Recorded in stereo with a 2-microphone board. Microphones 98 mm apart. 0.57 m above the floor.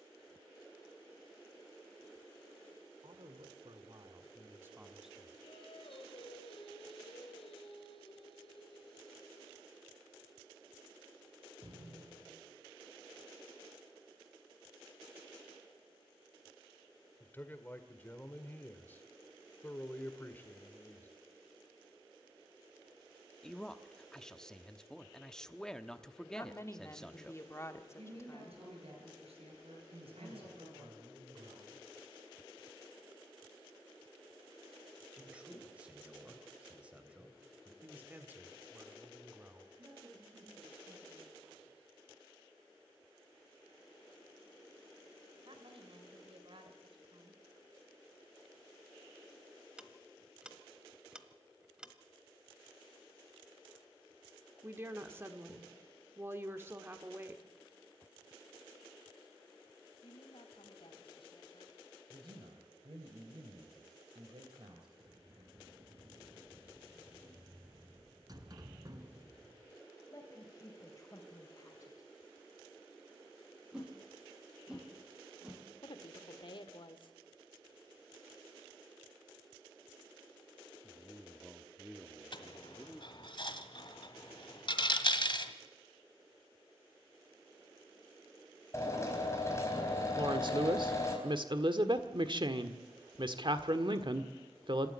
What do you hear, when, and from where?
3.0 s a man speaking: 65° right (ahead or behind), 1.8 m; by 5.4 s 5° left (ahead or behind), 1.1 m
5.5 s singing: 70° left (ahead or behind), 4.5 m
11.6 s a thud: 75° right (ahead or behind), 6 m
17.2 s a man speaking: 20° left (ahead or behind), 1.7 m
23.4 s a man speaking: 5° left (ahead or behind), 0.9 m
26.3 s a woman speaking: 30° left (ahead or behind), 1.2 m
28.0 s a woman speaking: 85° right, 8 m
29.9 s a man speaking: 75° right (ahead or behind), 6 m
35.2 s a man speaking: 15° right (ahead or behind), 3.5 m
37.8 s a man speaking: 20° right (ahead or behind), 1.9 m
39.8 s a woman speaking: 80° right, 9.5 m
45.4 s a woman speaking: 65° right (ahead or behind), 2.5 m
49.8 s ticking: 10° right (ahead or behind), 1.0 m
54.6 s a woman speaking: 25° right (ahead or behind), 1.4 m
60.0 s a woman speaking: 65° left (ahead or behind), 3 m
62.1 s a man speaking: 55° right (ahead or behind), 3 m
65.0 s a sliding door: 40° right (ahead or behind), 1.5 m
70.1 s a woman speaking: 30° left (ahead or behind), 3 m
73.7 s a whoosh: 5° right (ahead or behind), 5 m
75.8 s a woman speaking: 55° left (ahead or behind), 1.4 m
80.8 s a man speaking: 5° right (ahead or behind), 1.0 m
82.3 s a dropped coin: 55° left (ahead or behind), 1.3 m
88.7 s a drill: 30° left (ahead or behind), 4 m
90.2 s a woman speaking: 55° right (ahead or behind), 1.5 m